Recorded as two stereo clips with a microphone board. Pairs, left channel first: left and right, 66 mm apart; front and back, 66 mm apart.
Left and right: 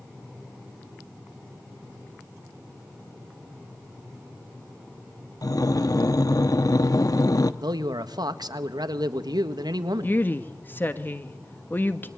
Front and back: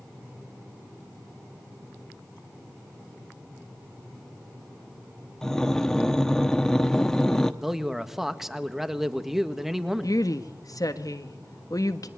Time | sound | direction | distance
5.4 | breathing | 80° left | 1.0 m
7.6 | a man speaking | 95° right | 1.5 m
10.0 | a woman speaking | 30° left | 1.5 m